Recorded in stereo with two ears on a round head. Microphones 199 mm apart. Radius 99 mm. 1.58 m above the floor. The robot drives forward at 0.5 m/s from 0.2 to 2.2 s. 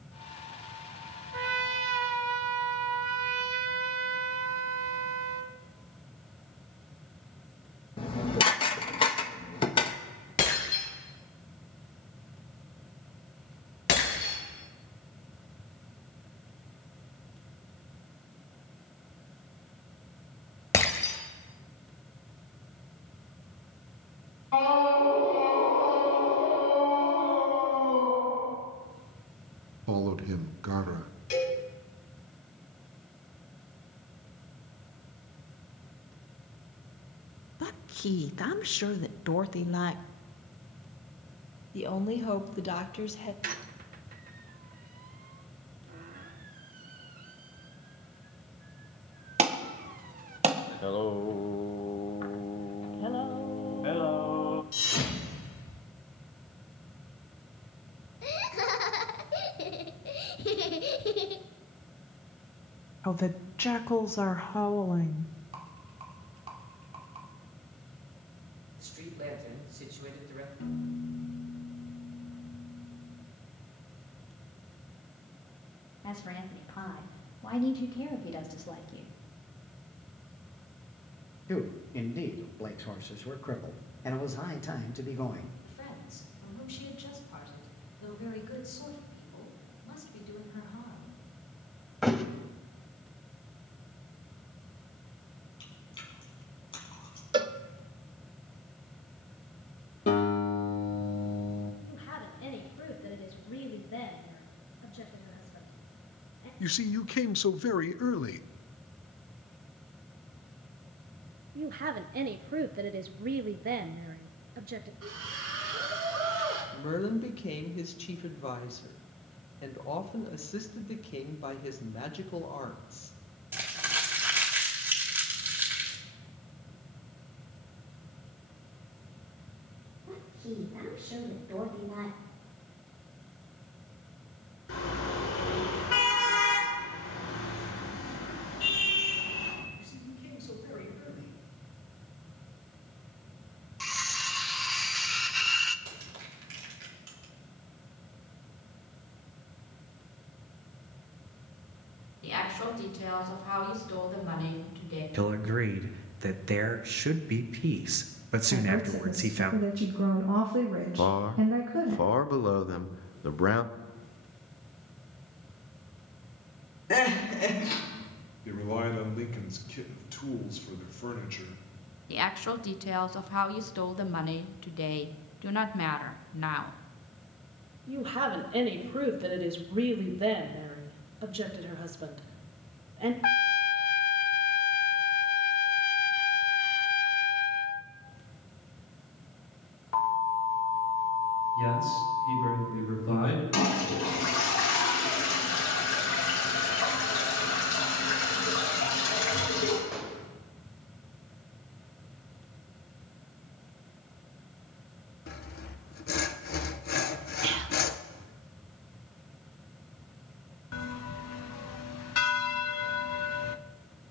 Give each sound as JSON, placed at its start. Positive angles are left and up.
{"t": 1.3, "sound": "a trumpet", "side_deg": -50, "distance_m": 1.3}
{"t": 8.0, "sound": "dishes clattering", "side_deg": 25, "distance_m": 1.0}
{"t": 10.4, "sound": "breaking glass", "side_deg": 35, "distance_m": 4.5}
{"t": 13.9, "sound": "breaking glass", "side_deg": 55, "distance_m": 6.0}
{"t": 20.7, "sound": "breaking glass", "side_deg": 15, "distance_m": 3.0}
{"t": 24.5, "sound": "a scream", "side_deg": 80, "distance_m": 7.0}
{"t": 29.9, "sound": "a man speaking", "side_deg": -85, "distance_m": 0.9}
{"t": 31.3, "sound": "a cowbell", "side_deg": 70, "distance_m": 6.5}
{"t": 37.6, "sound": "a woman speaking", "side_deg": 55, "distance_m": 0.6}
{"t": 41.7, "sound": "a woman speaking", "side_deg": 30, "distance_m": 0.9}
{"t": 43.4, "sound": "a squeak", "side_deg": -40, "distance_m": 0.8}
{"t": 49.4, "sound": "an alarm", "side_deg": -30, "distance_m": 1.6}
{"t": 50.7, "sound": "singing", "side_deg": 25, "distance_m": 0.7}
{"t": 54.7, "sound": "a thud", "side_deg": 65, "distance_m": 2.5}
{"t": 58.2, "sound": "laughter", "side_deg": 50, "distance_m": 1.0}
{"t": 63.0, "sound": "a woman speaking", "side_deg": 10, "distance_m": 0.7}
{"t": 65.5, "sound": "a rattle", "side_deg": -30, "distance_m": 2.5}
{"t": 68.8, "sound": "a man speaking", "side_deg": -50, "distance_m": 6.0}
{"t": 70.6, "sound": "a piano", "side_deg": 65, "distance_m": 2.0}
{"t": 76.0, "sound": "a woman speaking", "side_deg": 20, "distance_m": 2.5}
{"t": 81.5, "sound": "a man speaking", "side_deg": 15, "distance_m": 1.7}
{"t": 85.6, "sound": "a woman speaking", "side_deg": 80, "distance_m": 5.0}
{"t": 92.0, "sound": "a thud", "side_deg": 0, "distance_m": 1.6}
{"t": 95.6, "sound": "chewing", "side_deg": 25, "distance_m": 5.5}
{"t": 97.3, "sound": "a cowbell", "side_deg": -20, "distance_m": 0.6}
{"t": 100.1, "sound": "a guitar", "side_deg": 40, "distance_m": 8.0}
{"t": 101.8, "sound": "a woman speaking", "side_deg": 60, "distance_m": 1.9}
{"t": 106.6, "sound": "a man speaking", "side_deg": 60, "distance_m": 0.5}
{"t": 111.5, "sound": "a woman speaking", "side_deg": -40, "distance_m": 0.5}
{"t": 115.0, "sound": "a splash", "side_deg": -75, "distance_m": 5.5}
{"t": 116.7, "sound": "a woman speaking", "side_deg": 30, "distance_m": 1.3}
{"t": 123.5, "sound": "crumpling", "side_deg": -10, "distance_m": 2.5}
{"t": 130.1, "sound": "a woman speaking", "side_deg": -20, "distance_m": 4.5}
{"t": 134.7, "sound": "a car horn", "side_deg": 75, "distance_m": 9.0}
{"t": 139.8, "sound": "a man speaking", "side_deg": 85, "distance_m": 9.5}
{"t": 143.8, "sound": "cutlery clinking", "side_deg": 0, "distance_m": 0.6}
{"t": 145.8, "sound": "crushing", "side_deg": -70, "distance_m": 4.5}
{"t": 152.2, "sound": "a woman speaking", "side_deg": 75, "distance_m": 6.0}
{"t": 155.1, "sound": "a man speaking", "side_deg": -50, "distance_m": 1.1}
{"t": 158.5, "sound": "a woman speaking", "side_deg": -70, "distance_m": 1.7}
{"t": 161.0, "sound": "a man speaking", "side_deg": 60, "distance_m": 0.8}
{"t": 166.9, "sound": "crying", "side_deg": 40, "distance_m": 2.5}
{"t": 168.4, "sound": "a man speaking", "side_deg": 40, "distance_m": 2.5}
{"t": 172.1, "sound": "a woman speaking", "side_deg": 75, "distance_m": 0.9}
{"t": 177.9, "sound": "a woman speaking", "side_deg": -25, "distance_m": 1.8}
{"t": 183.2, "sound": "a trumpet", "side_deg": 40, "distance_m": 0.5}
{"t": 189.9, "sound": "an alarm", "side_deg": 75, "distance_m": 5.0}
{"t": 191.6, "sound": "a man speaking", "side_deg": 65, "distance_m": 8.0}
{"t": 193.5, "sound": "a toilet flushing", "side_deg": 85, "distance_m": 5.0}
{"t": 199.9, "sound": "a gunshot", "side_deg": -5, "distance_m": 4.5}
{"t": 205.3, "sound": "sawing", "side_deg": 45, "distance_m": 0.8}
{"t": 207.4, "sound": "whispering", "side_deg": -60, "distance_m": 0.9}
{"t": 210.7, "sound": "a bell", "side_deg": 85, "distance_m": 0.9}